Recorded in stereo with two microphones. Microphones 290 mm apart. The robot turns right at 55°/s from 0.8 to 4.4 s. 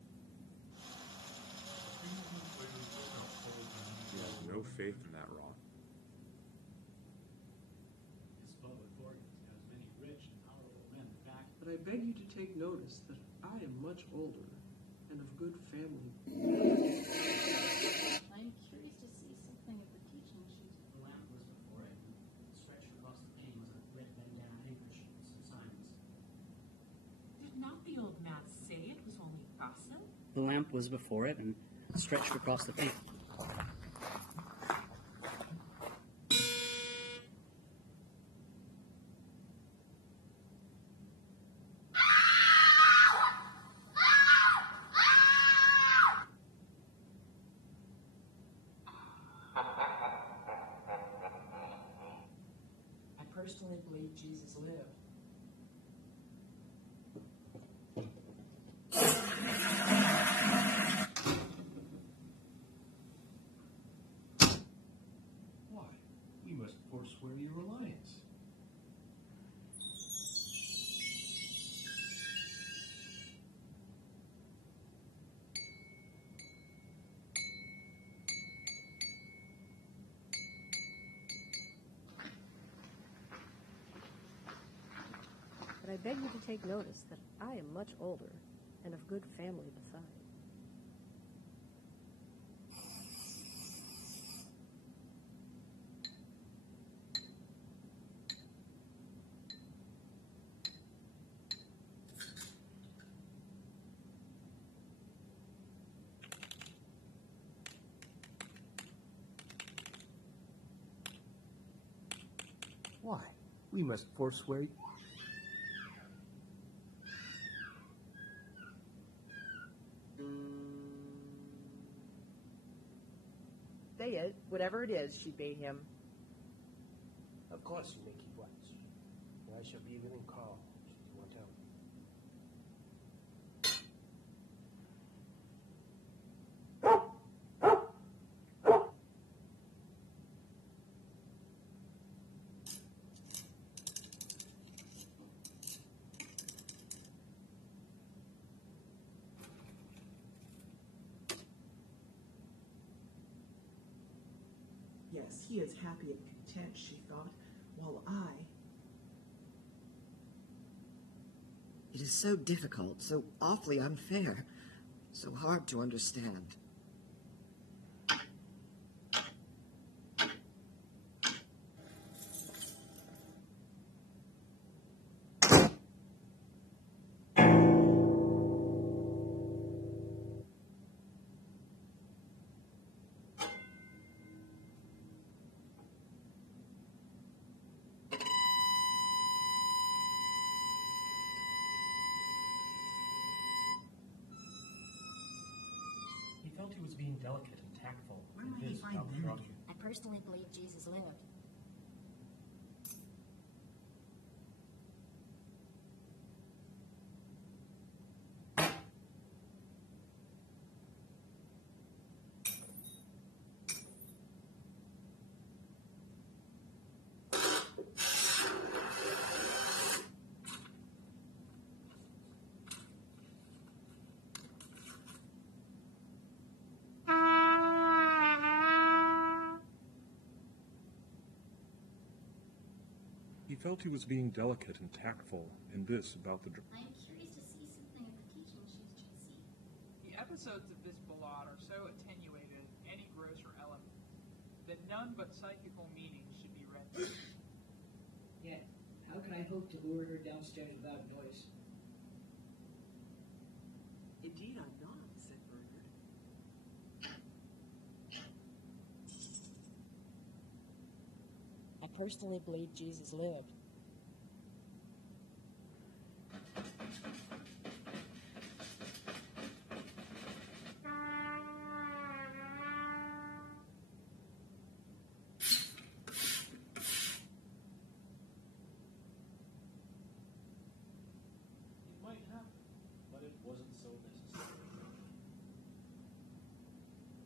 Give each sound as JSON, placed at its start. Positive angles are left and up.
{"t": 1.9, "sound": "a man speaking", "azimuth_deg": -150, "distance_m": 5.0}
{"t": 4.1, "sound": "a man speaking", "side_deg": -50, "distance_m": 0.9}
{"t": 8.4, "sound": "a man speaking", "side_deg": -55, "distance_m": 8.5}
{"t": 11.6, "sound": "a woman speaking", "side_deg": -60, "distance_m": 3.0}
{"t": 16.3, "sound": "a toilet flushing", "side_deg": 30, "distance_m": 0.6}
{"t": 18.3, "sound": "a woman speaking", "side_deg": 15, "distance_m": 3.0}
{"t": 20.9, "sound": "a man speaking", "side_deg": -15, "distance_m": 8.0}
{"t": 27.4, "sound": "a woman speaking", "side_deg": 75, "distance_m": 2.5}
{"t": 30.4, "sound": "a man speaking", "side_deg": -30, "distance_m": 0.7}
{"t": 31.9, "sound": "footsteps", "side_deg": -50, "distance_m": 1.8}
{"t": 36.3, "sound": "a guitar", "side_deg": 80, "distance_m": 4.0}
{"t": 42.0, "sound": "a scream", "side_deg": 15, "distance_m": 1.3}
{"t": 48.9, "sound": "laughter", "side_deg": -75, "distance_m": 4.0}
{"t": 53.2, "sound": "a woman speaking", "side_deg": -75, "distance_m": 6.5}
{"t": 57.1, "sound": "footsteps", "side_deg": -15, "distance_m": 3.0}
{"t": 58.9, "sound": "a toilet flushing", "side_deg": 10, "distance_m": 1.3}
{"t": 61.2, "sound": "a door slam", "side_deg": -75, "distance_m": 1.9}
{"t": 65.7, "sound": "a man speaking", "side_deg": -20, "distance_m": 7.5}
{"t": 69.7, "sound": "a chime", "side_deg": 10, "distance_m": 7.5}
{"t": 75.5, "sound": "a clink", "side_deg": -40, "distance_m": 1.7}
{"t": 82.1, "sound": "footsteps", "side_deg": -15, "distance_m": 4.0}
{"t": 85.8, "sound": "a woman speaking", "side_deg": 5, "distance_m": 0.6}
{"t": 92.7, "sound": "writing", "side_deg": -20, "distance_m": 5.0}
{"t": 96.0, "sound": "a clink", "side_deg": 20, "distance_m": 1.2}
{"t": 102.1, "sound": "a crack", "side_deg": -45, "distance_m": 6.0}
{"t": 106.2, "sound": "tapping", "side_deg": -35, "distance_m": 1.8}
{"t": 113.0, "sound": "a man speaking", "side_deg": -10, "distance_m": 0.8}
{"t": 114.8, "sound": "a baby crying", "side_deg": -20, "distance_m": 7.0}
{"t": 120.2, "sound": "a guitar", "side_deg": -35, "distance_m": 5.0}
{"t": 124.0, "sound": "a woman speaking", "side_deg": 10, "distance_m": 0.6}
{"t": 127.5, "sound": "a man speaking", "side_deg": -30, "distance_m": 2.0}
{"t": 133.6, "sound": "hammering", "side_deg": 5, "distance_m": 7.5}
{"t": 136.8, "sound": "a dog barking", "side_deg": -5, "distance_m": 0.7}
{"t": 142.7, "sound": "tapping", "side_deg": -20, "distance_m": 1.9}
{"t": 149.4, "sound": "keys jangling", "side_deg": -80, "distance_m": 2.0}
{"t": 155.1, "sound": "a woman speaking", "side_deg": -45, "distance_m": 1.5}
{"t": 161.9, "sound": "a man speaking", "side_deg": 50, "distance_m": 0.7}
{"t": 168.1, "sound": "ticking", "side_deg": -70, "distance_m": 2.5}
{"t": 171.8, "sound": "keys jangling", "side_deg": -45, "distance_m": 2.0}
{"t": 175.4, "sound": "a door slam", "side_deg": -10, "distance_m": 0.7}
{"t": 177.4, "sound": "a piano", "side_deg": 25, "distance_m": 0.6}
{"t": 183.4, "sound": "a bell", "side_deg": 75, "distance_m": 1.6}
{"t": 188.1, "sound": "a violin", "side_deg": 30, "distance_m": 0.6}
{"t": 194.3, "sound": "a squeak", "side_deg": -35, "distance_m": 6.5}
{"t": 196.4, "sound": "a man speaking", "side_deg": 30, "distance_m": 5.0}
{"t": 198.3, "sound": "a man speaking", "side_deg": 45, "distance_m": 4.5}
{"t": 199.7, "sound": "a woman speaking", "side_deg": 75, "distance_m": 1.1}
{"t": 202.8, "sound": "a dropped coin", "side_deg": 70, "distance_m": 3.0}
{"t": 208.6, "sound": "knocking", "side_deg": 5, "distance_m": 1.3}
{"t": 212.4, "sound": "breaking glass", "side_deg": -55, "distance_m": 6.5}
{"t": 217.3, "sound": "a camera shutter", "side_deg": -60, "distance_m": 1.9}
{"t": 220.4, "sound": "tearing paper", "side_deg": 65, "distance_m": 4.0}
{"t": 227.1, "sound": "a trumpet", "side_deg": -65, "distance_m": 0.9}
{"t": 233.5, "sound": "a man speaking", "side_deg": -35, "distance_m": 0.6}
{"t": 236.7, "sound": "a woman speaking", "side_deg": -45, "distance_m": 6.5}
{"t": 240.0, "sound": "a woman speaking", "side_deg": -80, "distance_m": 1.6}
{"t": 246.9, "sound": "a sneeze", "side_deg": 40, "distance_m": 1.3}
{"t": 248.4, "sound": "a man speaking", "side_deg": -35, "distance_m": 10.0}
{"t": 254.2, "sound": "a woman speaking", "side_deg": 55, "distance_m": 2.5}
{"t": 257.0, "sound": "ticking", "side_deg": -30, "distance_m": 7.5}
{"t": 259.1, "sound": "keys jangling", "side_deg": 60, "distance_m": 4.0}
{"t": 261.8, "sound": "a woman speaking", "side_deg": 20, "distance_m": 0.5}
{"t": 266.3, "sound": "dishes clattering", "side_deg": 5, "distance_m": 2.5}
{"t": 270.8, "sound": "a trumpet", "side_deg": -40, "distance_m": 6.0}
{"t": 275.4, "sound": "a splash", "side_deg": 40, "distance_m": 3.0}
{"t": 281.9, "sound": "a man speaking", "side_deg": 0, "distance_m": 7.0}
{"t": 284.3, "sound": "a drawer", "side_deg": -85, "distance_m": 5.0}